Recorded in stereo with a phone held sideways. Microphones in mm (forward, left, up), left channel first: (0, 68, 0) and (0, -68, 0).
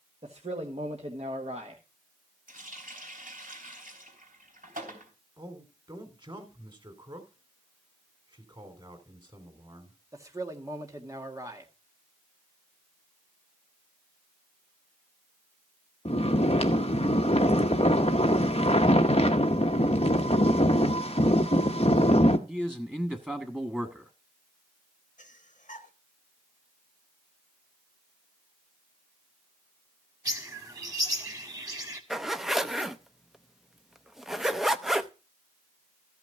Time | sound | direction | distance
0.2 | a man speaking | 50° right (ahead or behind) | 1.5 m
2.5 | a running tap | 85° right | 3.5 m
5.4 | a man speaking | 35° right (ahead or behind) | 2.5 m
10.1 | a man speaking | 25° right (ahead or behind) | 1.8 m
16.1 | snoring | 45° left (ahead or behind) | 0.9 m
22.5 | a man speaking | 10° right (ahead or behind) | 1.2 m
25.2 | breathing | 65° left (ahead or behind) | 1.1 m
30.2 | a bird | 25° right (ahead or behind) | 1.7 m
32.1 | a zipper | 5° right (ahead or behind) | 0.7 m